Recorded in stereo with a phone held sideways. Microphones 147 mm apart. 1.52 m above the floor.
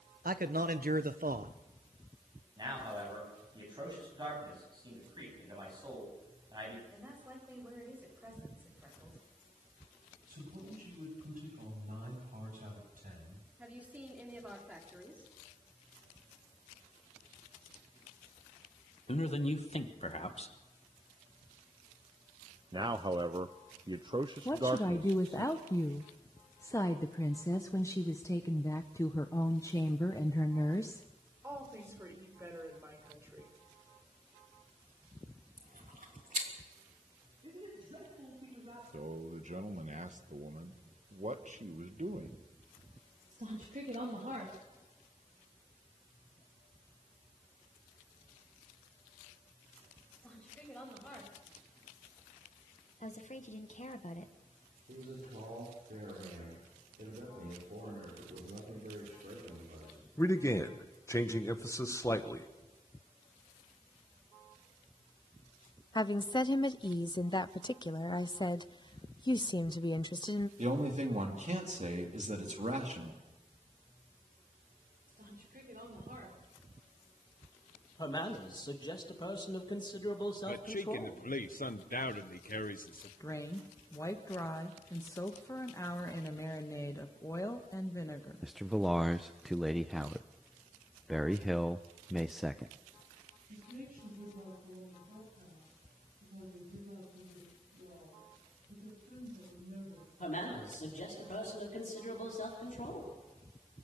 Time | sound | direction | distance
0.2 | a man speaking | 90° right | 0.9 m
2.6 | a man speaking | 30° right (ahead or behind) | 8.5 m
6.9 | a woman speaking | 15° right (ahead or behind) | 8 m
10.3 | a man speaking | 70° right (ahead or behind) | 9 m
13.6 | a woman speaking | 10° right (ahead or behind) | 4 m
19.1 | a man speaking | 50° left (ahead or behind) | 1.5 m
22.7 | a man speaking | 35° right (ahead or behind) | 0.5 m
24.4 | a woman speaking | 20° left (ahead or behind) | 0.8 m
31.4 | a woman speaking | 20° right (ahead or behind) | 4 m
35.6 | chewing | 70° right (ahead or behind) | 3 m
37.4 | a man speaking | 40° right (ahead or behind) | 4 m
38.9 | a man speaking | 55° right (ahead or behind) | 1.4 m
43.3 | a woman speaking | 65° right (ahead or behind) | 3 m
50.1 | a woman speaking | 10° left (ahead or behind) | 7.5 m
53.0 | a woman speaking | 55° left (ahead or behind) | 1.6 m
54.9 | a man speaking | 85° right | 5 m
60.2 | a man speaking | 20° left (ahead or behind) | 1.4 m
66.0 | a woman speaking | 30° left (ahead or behind) | 0.5 m
70.6 | a man speaking | 55° right (ahead or behind) | 2.5 m
75.1 | a woman speaking | 85° right | 5.5 m
78.0 | a man speaking | 30° left (ahead or behind) | 2 m
80.5 | a man speaking | 75° left (ahead or behind) | 1.0 m
83.2 | a woman speaking | 20° left (ahead or behind) | 1.1 m
88.4 | a man speaking | 5° right (ahead or behind) | 0.6 m
93.5 | a woman speaking | 80° right | 9 m
100.2 | a man speaking | 60° left (ahead or behind) | 4.5 m